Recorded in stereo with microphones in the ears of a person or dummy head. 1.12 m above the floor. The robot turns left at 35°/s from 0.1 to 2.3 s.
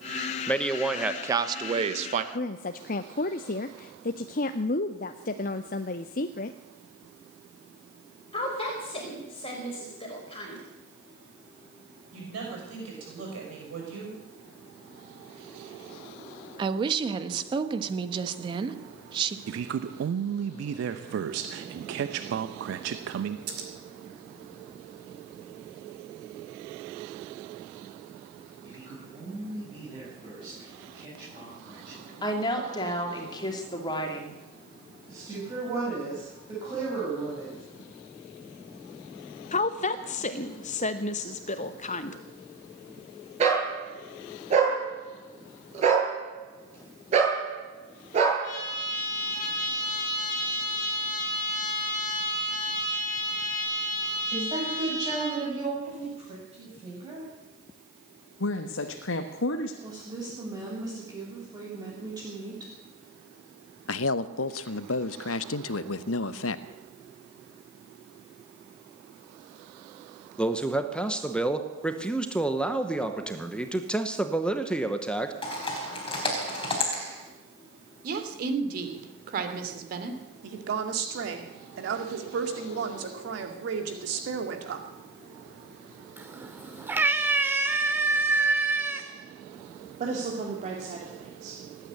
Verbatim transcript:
Many a one hath cast away his fine. We're in such cramped quarters here that you can't move without stepping on somebody's secret. I'll bet him, said Missus Biddlecombe. You'd never think it to look at me, would you? I wish you hadn't spoken to me just then. She... If he could only be there first and catch Bob Cratchit coming... I knelt down and kissed the writing. The stupider one is, the cleverer one is. How vexing, said Missus Biddlecombe. Is that good child of yours any pricked your finger? We're in such cramped quarters. Was this the man Mister Gilbert where you met me to meet? A hail of bolts from the bows crashed into it with no effect. Those who had passed the bill refused to allow the opportunity to test the validity of attack. Yes, indeed, cried Missus Bennet. He had gone astray, and out of his bursting lungs a cry of rage and despair went up. Let us look on the bright side of things.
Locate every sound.
0.5 s a man speaking: 10° left, 1.1 m; by 2.2 s 50° right, 1.1 m
2.3 s a woman speaking: 50° left (ahead or behind), 0.5 m
8.3 s a woman speaking: 30° left (ahead or behind), 4.5 m
12.1 s a woman speaking: 75° right (ahead or behind), 6 m
16.6 s a woman speaking: 25° right (ahead or behind), 1.2 m
19.5 s a man speaking: 65° right (ahead or behind), 0.8 m
23.5 s scissors: 65° right (ahead or behind), 2.5 m
28.6 s a man speaking: 30° right (ahead or behind), 7.5 m
32.2 s a woman speaking: 25° left (ahead or behind), 3 m
35.1 s a woman speaking: 20° right (ahead or behind), 6 m
39.5 s a woman speaking: 40° left (ahead or behind), 1.0 m
43.4 s a dog barking: 40° right (ahead or behind), 7 m
48.4 s a trumpet: 20° left (ahead or behind), 4.5 m
54.3 s a woman speaking: 35° right (ahead or behind), 9.5 m
55.8 s a woman speaking: 25° right (ahead or behind), 5.5 m
58.4 s a woman speaking: 80° left, 1.1 m
59.8 s a woman speaking: 15° right (ahead or behind), 3.5 m
63.9 s a man speaking: 80° left, 0.8 m
70.4 s a man speaking: 5° left (ahead or behind), 1.0 m
75.4 s typing on a keyboard: 30° left (ahead or behind), 4 m
78.0 s a woman speaking: 55° right (ahead or behind), 2.5 m
80.4 s a woman speaking: 65° right (ahead or behind), 2 m
86.2 s a cat meowing: 10° right (ahead or behind), 1.3 m
90.0 s a woman speaking: 45° right (ahead or behind), 2.5 m